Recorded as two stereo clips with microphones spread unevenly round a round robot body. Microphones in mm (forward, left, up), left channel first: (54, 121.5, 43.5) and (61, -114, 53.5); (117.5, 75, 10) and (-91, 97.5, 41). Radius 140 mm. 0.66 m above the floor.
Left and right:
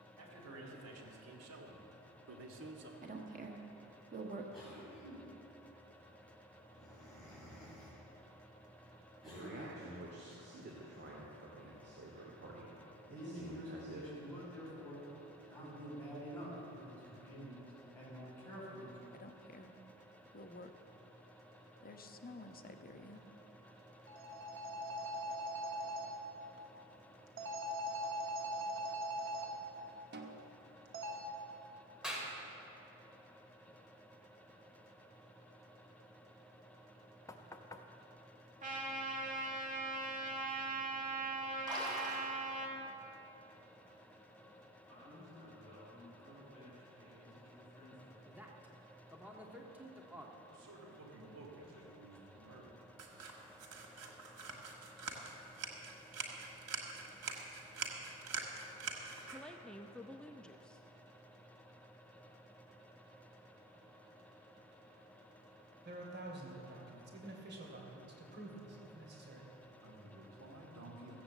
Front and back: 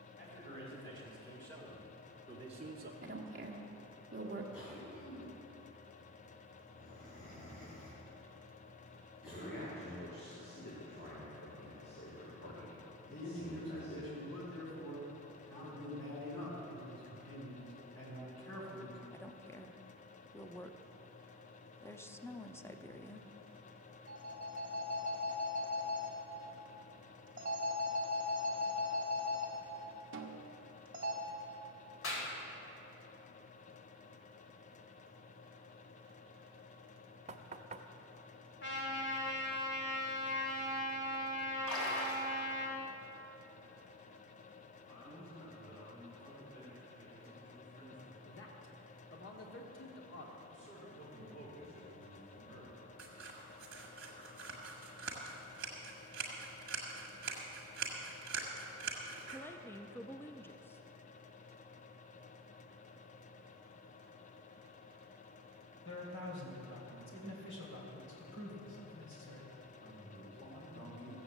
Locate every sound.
0.2 s a man speaking: 70° right, 3.5 m; by 2.9 s 135° right, 1.5 m
3.0 s a woman speaking: 135° right, 1.5 m
4.5 s a cough: straight ahead, 5.5 m
9.3 s a man speaking: 45° right, 2 m
13.1 s a man speaking: 10° left, 6 m
19.1 s a woman speaking: 60° left, 0.9 m
24.1 s a phone ringing: 125° right, 1.1 m
30.1 s a snare drum: 140° right, 0.8 m
32.0 s a clap: straight ahead, 3 m
37.3 s knocking: 145° left, 0.7 m
38.6 s a trumpet: 35° right, 2.5 m
41.7 s a splash: 15° right, 3 m
44.9 s a man speaking: 25° left, 5 m
48.2 s a man speaking: 5° right, 1.4 m
50.5 s a man speaking: 70° right, 3.5 m
53.0 s scissors: 125° right, 1.4 m
59.3 s a woman speaking: 20° left, 0.7 m
65.8 s a man speaking: 45° right, 3 m
69.8 s a man speaking: 70° right, 2.5 m